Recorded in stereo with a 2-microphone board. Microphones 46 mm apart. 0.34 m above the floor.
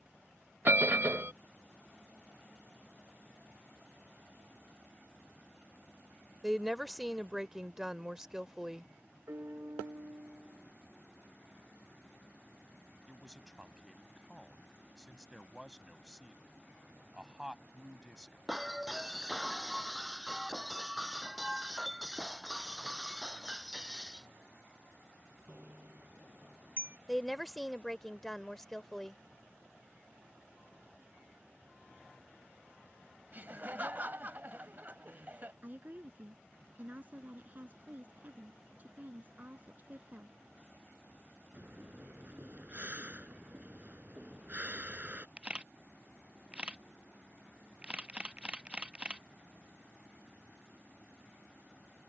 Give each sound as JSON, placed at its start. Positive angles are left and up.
{"t": 0.7, "sound": "a bell", "side_deg": -50}
{"t": 6.4, "sound": "a woman speaking", "side_deg": -10}
{"t": 9.3, "sound": "a piano", "side_deg": -75}
{"t": 13.1, "sound": "a man speaking", "side_deg": -15}
{"t": 18.5, "sound": "breaking glass", "side_deg": -10}
{"t": 25.5, "sound": "a bicycle bell", "side_deg": -45}
{"t": 27.1, "sound": "a woman speaking", "side_deg": 10}
{"t": 33.3, "sound": "laughter", "side_deg": -45}
{"t": 35.6, "sound": "a woman speaking", "side_deg": -40}
{"t": 41.5, "sound": "breathing", "side_deg": -40}
{"t": 45.4, "sound": "a camera shutter", "side_deg": -25}